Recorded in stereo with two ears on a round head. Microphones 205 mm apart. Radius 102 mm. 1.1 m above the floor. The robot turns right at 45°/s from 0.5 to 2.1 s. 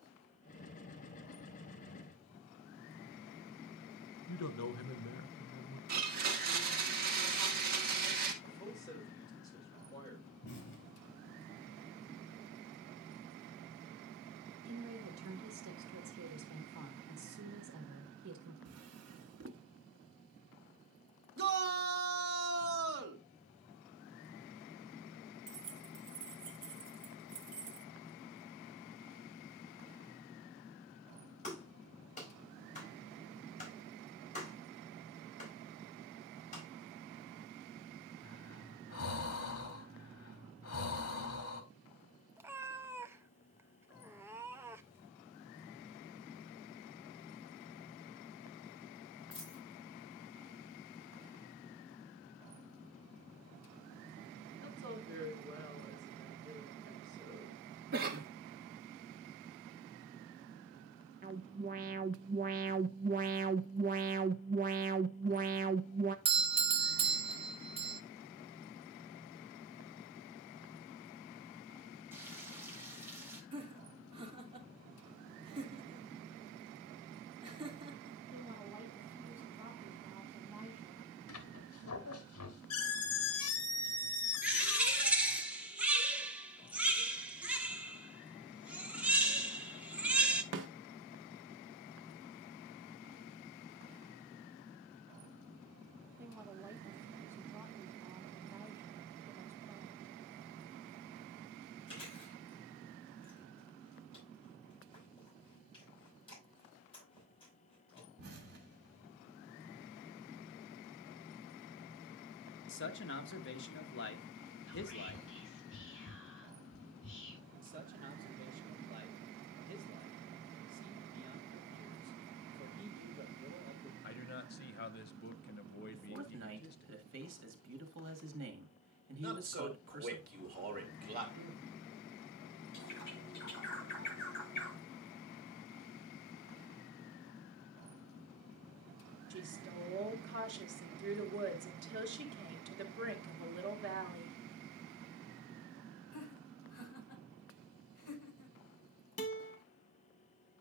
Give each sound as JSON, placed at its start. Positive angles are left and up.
{"t": 4.3, "sound": "a man speaking", "side_deg": 75, "distance_m": 0.7}
{"t": 5.9, "sound": "a blender", "side_deg": -40, "distance_m": 1.7}
{"t": 8.4, "sound": "a man speaking", "side_deg": 15, "distance_m": 4.0}
{"t": 10.4, "sound": "an explosion", "side_deg": 55, "distance_m": 3.5}
{"t": 14.7, "sound": "a woman speaking", "side_deg": -65, "distance_m": 1.4}
{"t": 18.6, "sound": "a drawer", "side_deg": -70, "distance_m": 1.3}
{"t": 21.4, "sound": "a shout", "side_deg": -50, "distance_m": 1.6}
{"t": 25.5, "sound": "keys jangling", "side_deg": -55, "distance_m": 1.4}
{"t": 31.4, "sound": "a clap", "side_deg": 35, "distance_m": 4.5}
{"t": 38.2, "sound": "breathing", "side_deg": 70, "distance_m": 1.6}
{"t": 42.4, "sound": "a cat meowing", "side_deg": -10, "distance_m": 0.6}
{"t": 49.3, "sound": "a dropped coin", "side_deg": 25, "distance_m": 6.5}
{"t": 54.6, "sound": "a woman speaking", "side_deg": -50, "distance_m": 2.5}
{"t": 57.9, "sound": "a cough", "side_deg": -45, "distance_m": 1.2}
{"t": 61.2, "sound": "an alarm", "side_deg": -35, "distance_m": 0.7}
{"t": 66.2, "sound": "a doorbell", "side_deg": -25, "distance_m": 0.8}
{"t": 72.1, "sound": "frying", "side_deg": -10, "distance_m": 1.9}
{"t": 73.5, "sound": "laughter", "side_deg": -25, "distance_m": 2.5}
{"t": 78.3, "sound": "a woman speaking", "side_deg": -10, "distance_m": 2.0}
{"t": 81.3, "sound": "a squeak", "side_deg": 70, "distance_m": 1.3}
{"t": 84.4, "sound": "a bird", "side_deg": -5, "distance_m": 0.8}
{"t": 90.5, "sound": "a snare drum", "side_deg": -55, "distance_m": 0.9}
{"t": 96.2, "sound": "a woman speaking", "side_deg": -10, "distance_m": 1.3}
{"t": 101.9, "sound": "chewing", "side_deg": 25, "distance_m": 5.5}
{"t": 108.2, "sound": "an explosion", "side_deg": -45, "distance_m": 3.0}
{"t": 112.7, "sound": "a man speaking", "side_deg": 50, "distance_m": 1.3}
{"t": 114.7, "sound": "whispering", "side_deg": 60, "distance_m": 5.0}
{"t": 117.6, "sound": "a man speaking", "side_deg": -40, "distance_m": 1.5}
{"t": 124.0, "sound": "a man speaking", "side_deg": 45, "distance_m": 0.7}
{"t": 125.9, "sound": "a man speaking", "side_deg": -60, "distance_m": 1.9}
{"t": 129.2, "sound": "a man speaking", "side_deg": -40, "distance_m": 2.5}
{"t": 132.7, "sound": "a bird", "side_deg": 45, "distance_m": 6.5}
{"t": 139.3, "sound": "a woman speaking", "side_deg": -50, "distance_m": 1.7}
{"t": 146.1, "sound": "laughter", "side_deg": 45, "distance_m": 7.5}
{"t": 149.2, "sound": "a guitar", "side_deg": 35, "distance_m": 1.3}